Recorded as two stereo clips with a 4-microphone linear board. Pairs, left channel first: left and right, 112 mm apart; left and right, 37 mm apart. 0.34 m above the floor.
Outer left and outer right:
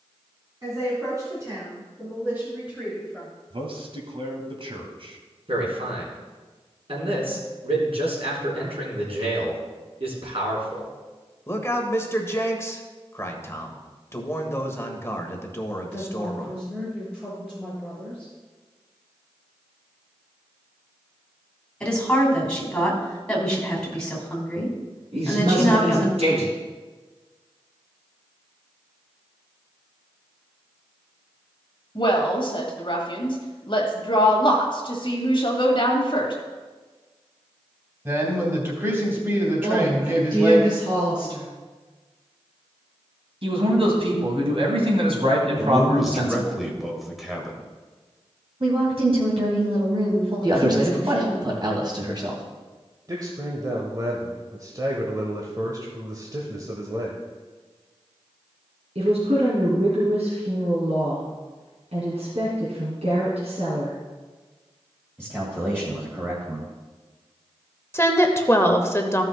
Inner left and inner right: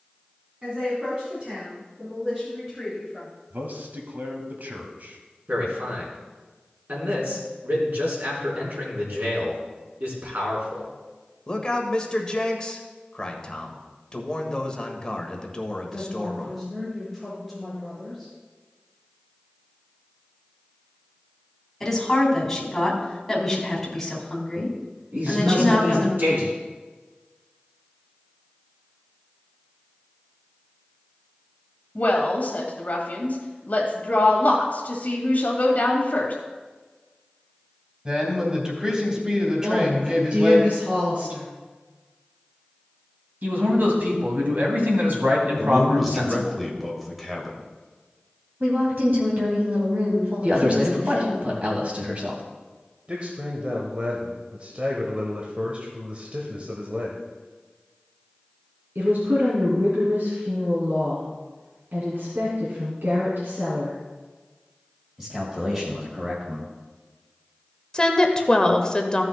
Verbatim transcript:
As they approached the town, the militia retreated from it. Thus declared the church. Very fine. And this, written just after entering the jail, is powerful. "Look out, Mister Jenks!" cried Tom, to warn those on guard at the door of the Let storeroom. My prisoner give trouble to my brothers. It is hard, though, she thought, that we should have to be so hungry. He and then she knocked like on the dead. "Well," said the ruffians, "let's draw lots to see who shall go down first." Then, when the decreasing speed of the train oh, gave his dear leg... Miss Hollister. He was one of those people who do everything that is right and the proper room was and sensible. Directly above the cabin. We walked into a dirty little room full of the other side of what? Thought Alice to herself. Dick sprang down gladly, but staggered a little at first from the stiffness of his leg. It was put under rigorous funeral law and inspected from garret to cellar. His calculation was a correct one. "Send at twelve," said Doctor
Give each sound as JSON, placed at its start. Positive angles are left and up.
{"t": 0.6, "sound": "a woman speaking", "side_deg": -35, "distance_m": 3.0}
{"t": 3.5, "sound": "a man speaking", "side_deg": -60, "distance_m": 1.6}
{"t": 5.5, "sound": "a man speaking", "side_deg": -65, "distance_m": 3.0}
{"t": 11.5, "sound": "a man speaking", "side_deg": 25, "distance_m": 1.3}
{"t": 15.9, "sound": "a woman speaking", "side_deg": -10, "distance_m": 4.5}
{"t": 21.8, "sound": "a woman speaking", "side_deg": 5, "distance_m": 3.0}
{"t": 25.1, "sound": "a man speaking", "side_deg": -65, "distance_m": 4.0}
{"t": 31.9, "sound": "a woman speaking", "side_deg": 50, "distance_m": 2.0}
{"t": 38.0, "sound": "a man speaking", "side_deg": -25, "distance_m": 2.5}
{"t": 39.6, "sound": "a woman speaking", "side_deg": -40, "distance_m": 5.0}
{"t": 43.4, "sound": "a man speaking", "side_deg": -60, "distance_m": 2.5}
{"t": 45.6, "sound": "a man speaking", "side_deg": 0, "distance_m": 1.7}
{"t": 48.6, "sound": "a woman speaking", "side_deg": -60, "distance_m": 2.5}
{"t": 50.4, "sound": "a man speaking", "side_deg": -45, "distance_m": 2.0}
{"t": 53.1, "sound": "a man speaking", "side_deg": -35, "distance_m": 1.1}
{"t": 59.0, "sound": "a woman speaking", "side_deg": -75, "distance_m": 2.5}
{"t": 65.2, "sound": "a man speaking", "side_deg": -20, "distance_m": 1.7}
{"t": 67.9, "sound": "a woman speaking", "side_deg": 25, "distance_m": 0.8}